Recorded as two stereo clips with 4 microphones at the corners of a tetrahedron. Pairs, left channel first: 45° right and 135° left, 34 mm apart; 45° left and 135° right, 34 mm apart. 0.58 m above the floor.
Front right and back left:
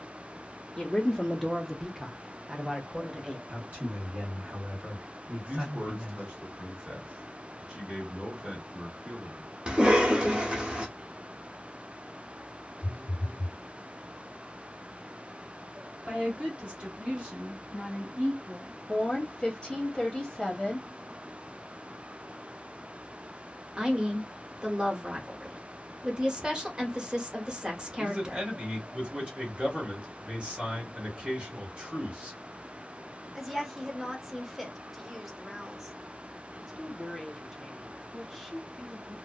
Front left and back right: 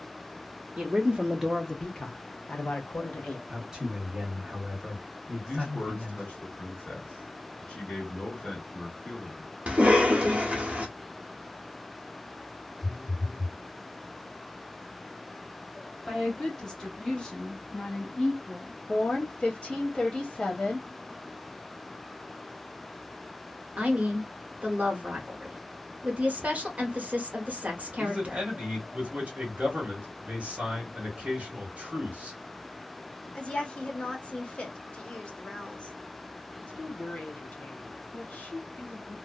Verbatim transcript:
He had ridden from the door of the Peacock at about a quarter to eight. At two a.m., however, with these words touched the princess. She gave no vent to her feelings. By a good distribution, not an equal. Born fifteen thirty-seven. I mean, the love rivalry, with the especial emphasis of the sex character. This is an enemy with which a government may sign an occasional truce. As yet he had not seen fit to use the rounds. Still very entertaining, but she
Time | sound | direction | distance
0.8 | a man speaking | 120° right | 0.8 m
3.5 | a man speaking | 160° left | 1.3 m
5.4 | a man speaking | 90° left | 1.8 m
9.7 | a cough | 170° right | 1.0 m
12.8 | a phone buzzing | 135° left | 1.7 m
16.1 | a woman speaking | 110° left | 1.4 m
18.9 | a woman speaking | 30° left | 1.0 m
23.8 | a woman speaking | 160° right | 1.1 m
28.0 | a man speaking | 170° right | 1.3 m
33.4 | a woman speaking | 60° left | 0.8 m
36.6 | a woman speaking | 55° left | 1.2 m